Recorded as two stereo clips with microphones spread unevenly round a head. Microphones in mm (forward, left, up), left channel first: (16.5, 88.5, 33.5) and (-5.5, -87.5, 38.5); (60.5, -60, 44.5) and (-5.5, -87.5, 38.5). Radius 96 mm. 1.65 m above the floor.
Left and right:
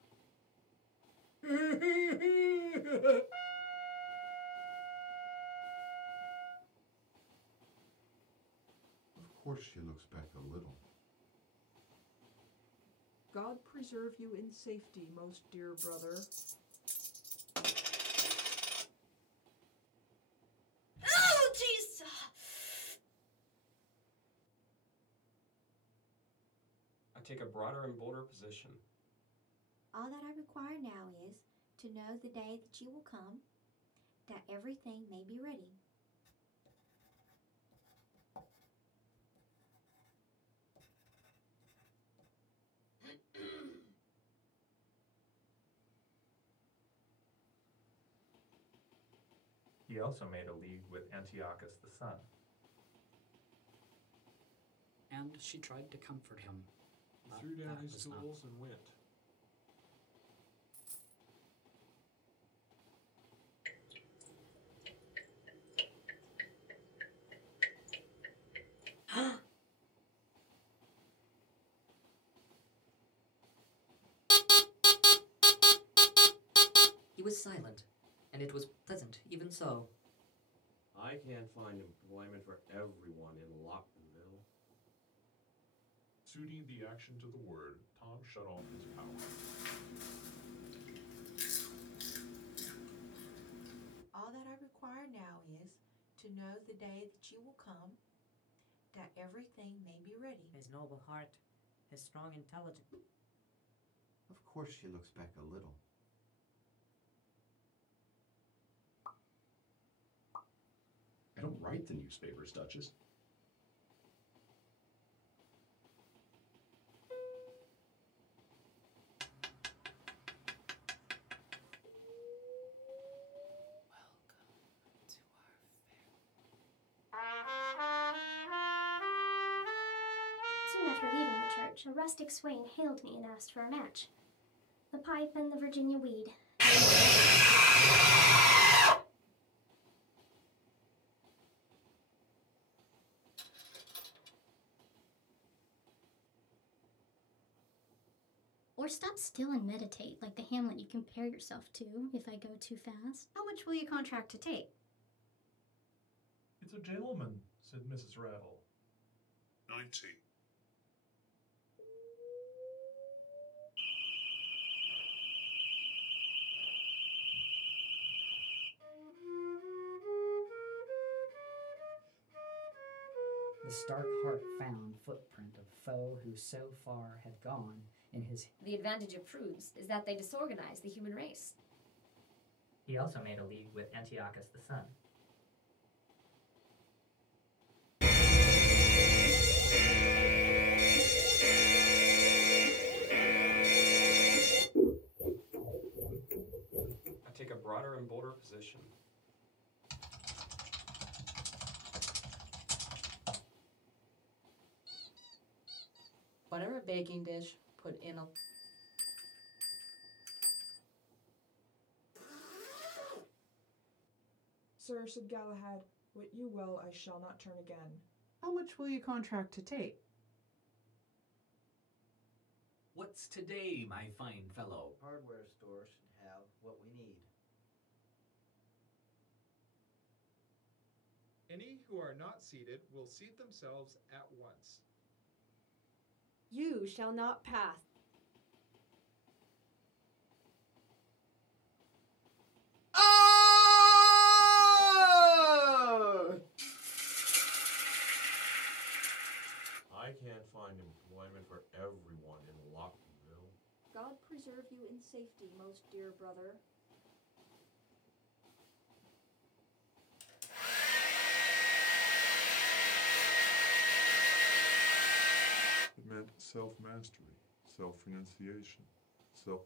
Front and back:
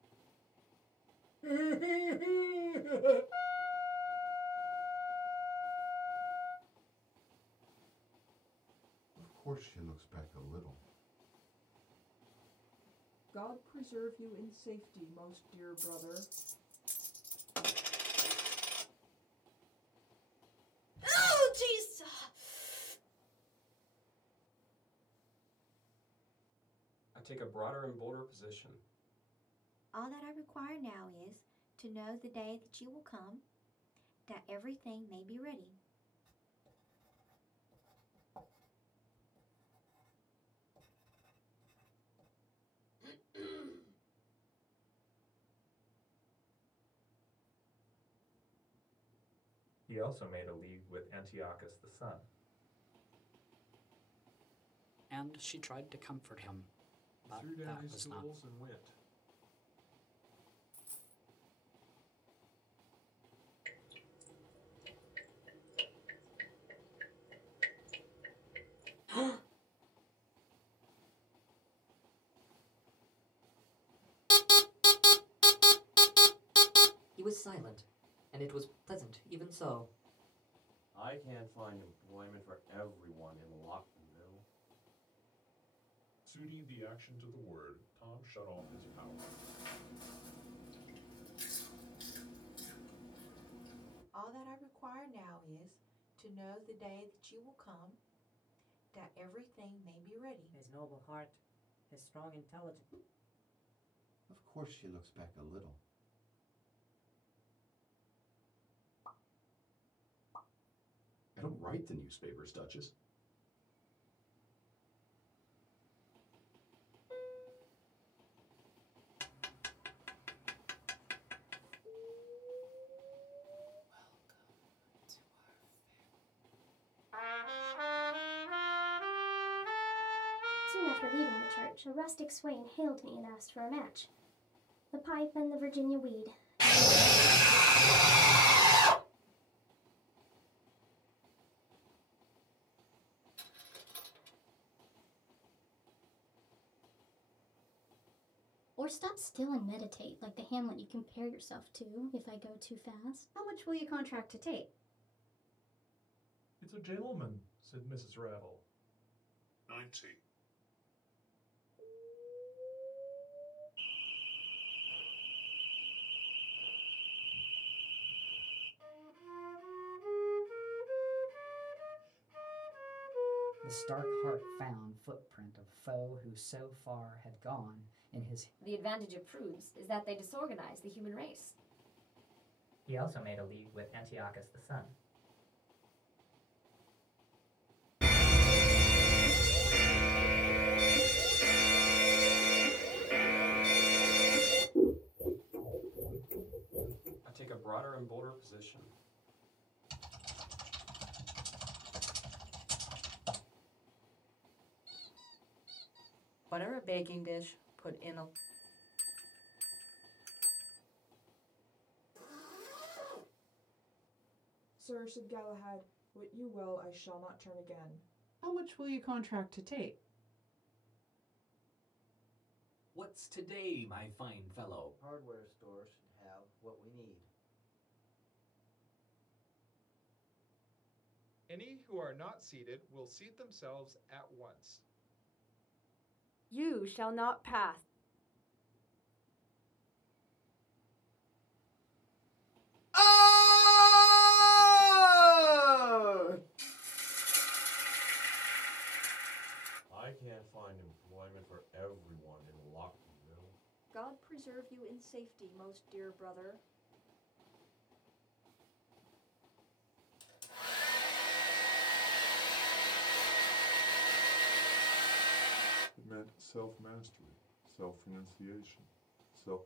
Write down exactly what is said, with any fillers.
Of course she looks back a little. God preserve you in safety, most dear brother. Oh, jeez! I take a broader and bolder position. All that I require now is to know the day that you will come, that everything may be ready. He also made a league with Antiochus the son. And she tried to comfort him, but threw down his tools and went. He was silent, and it was pleasant even so. I can't find employment for everyone in Lockmanville. Suiting the action to the word, Tom shut off his power. All that I require now is to know the day that you will come, that everything may be ready. His noble heart, his strong intelligence. Of course she looks back a little. I don't write the newspapers, Duchess. A rustic swain hailed me and asked for a match. The pipe and the Virginia weed. Or stop still and meditate, like the Hamlet you compare yourself to, if I go too fast. How much will you contract to take? It's a gentleman, said Missus Rattle. Ninety. The stark heart found footprint of foe who so far had gone in his... The advantage it proves is that they disorganize the human race. He also made a league with Antiochus the son. I take a broader and bolder position. Butter a baking dish, put in a... Sir, said Galahad, wit you well I shall not turn again. How much will you contract to take? What's today, my fine fellow? Hardware store should have what we need. Any who are not seated will seat themselves at once. You shall not pass. Oh! I can't find employment for everyone in Lockmanville. God preserve you in safety, most dear brother. It meant self-mastery, self-renunciation, self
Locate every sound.
1.4 s laughter: 55° left, 0.9 m
3.3 s a trumpet: 35° left, 1.0 m
9.2 s a man speaking: 75° left, 1.9 m
13.3 s a woman speaking: 75° left, 0.6 m
15.8 s a dropped coin: 5° left, 1.0 m
21.0 s a shout: 20° left, 1.7 m
27.1 s a man speaking: 30° left, 1.7 m
29.9 s a woman speaking: 40° right, 0.6 m
36.2 s writing: 115° left, 0.8 m
43.0 s throat clearing: 75° left, 1.8 m
49.9 s a man speaking: 25° left, 1.7 m
55.1 s a man speaking: 65° right, 0.6 m
57.2 s a man speaking: 25° left, 1.7 m
60.7 s a dropped coin: 10° right, 1.3 m
63.6 s dripping: 80° left, 1.8 m
69.1 s a gasp: 70° left, 1.4 m
74.3 s an alarm: 15° left, 0.7 m
77.2 s a man speaking: 115° left, 0.9 m
80.9 s a man speaking: 50° left, 1.2 m
86.3 s a man speaking: 45° left, 1.6 m
88.6 s chewing: 55° left, 0.5 m
94.1 s a woman speaking: 110° left, 1.1 m
100.5 s a man speaking: 90° left, 0.6 m
102.9 s a whoosh: 90° left, 1.8 m
104.3 s a man speaking: 170° left, 1.0 m
109.0 s a pop: 60° left, 0.6 m
111.4 s a man speaking: 45° left, 1.0 m
117.1 s a piano: 45° left, 0.8 m
119.2 s ticking: 10° right, 0.6 m
121.8 s an explosion: 165° left, 1.5 m
123.9 s whispering: 175° right, 0.6 m
127.1 s a trumpet: 150° left, 1.6 m
130.7 s a woman speaking: 85° left, 1.1 m
136.6 s a scream: 35° left, 1.5 m
143.4 s a dropped coin: 40° left, 1.1 m
148.8 s a woman speaking: 50° left, 0.8 m
153.3 s a woman speaking: 90° left, 0.8 m
156.6 s a man speaking: 25° left, 1.7 m
159.7 s a man speaking: 100° left, 0.6 m
161.8 s an explosion: 55° left, 0.7 m
163.8 s an alarm: 95° left, 1.2 m
168.8 s a flute: 85° right, 1.0 m
173.6 s a man speaking: 145° right, 0.6 m
178.6 s a woman speaking: 95° left, 0.7 m
182.9 s a man speaking: 80° left, 1.8 m
188.0 s a fire alarm: 100° left, 1.3 m
194.8 s scissors: 40° left, 0.7 m
197.2 s a man speaking: 30° left, 1.5 m
199.9 s typing on a keyboard: 160° left, 1.3 m
204.9 s a squeak: 40° left, 1.0 m
206.5 s a woman speaking: 30° right, 0.7 m
208.3 s a bell: 145° right, 0.9 m
212.2 s a zipper: 70° left, 1.0 m
214.8 s a woman speaking: 40° left, 0.6 m
218.4 s a woman speaking: 170° right, 0.6 m
222.9 s a man speaking: 70° left, 1.3 m
225.0 s a man speaking: 75° left, 1.6 m
231.5 s a woman speaking: 75° right, 0.7 m
236.5 s a woman speaking: 45° right, 0.6 m
242.9 s a scream: 20° right, 0.5 m
246.6 s frying: 55° left, 1.1 m
249.9 s a man speaking: 80° left, 1.9 m
253.9 s a woman speaking: 45° right, 0.7 m
260.2 s a hair dryer: 35° left, 0.5 m
266.0 s a man speaking: 50° left, 0.6 m